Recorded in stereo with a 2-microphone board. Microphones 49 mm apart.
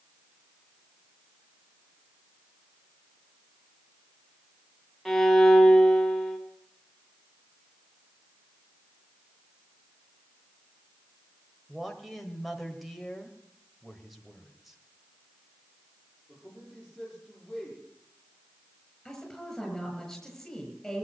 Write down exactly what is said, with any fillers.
Walk in, mother dear, were his words. The committee says to wait. I suppose I'm not much to see, eh?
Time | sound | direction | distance
5.0 | a violin | 5° left (ahead or behind) | 2.5 m
11.7 | a man speaking | centre (ahead or behind) | 1.3 m
16.3 | a man speaking | 10° right (ahead or behind) | 8.5 m
19.1 | a woman speaking | 5° left (ahead or behind) | 6.5 m